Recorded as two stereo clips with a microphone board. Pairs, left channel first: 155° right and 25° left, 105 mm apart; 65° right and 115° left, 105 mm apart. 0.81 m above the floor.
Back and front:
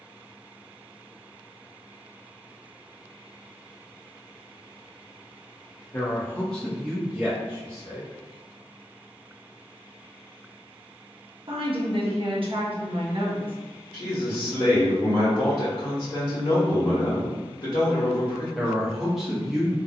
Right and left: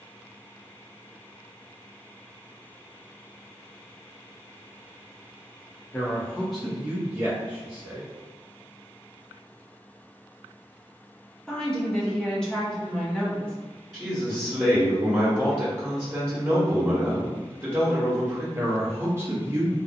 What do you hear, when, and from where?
5.9 s a man speaking: 115° right, 0.9 m; by 8.1 s 80° left, 1.2 m
11.5 s a woman speaking: 15° left, 0.6 m
13.9 s a man speaking: straight behind, 1.3 m
18.6 s a man speaking: 105° left, 0.9 m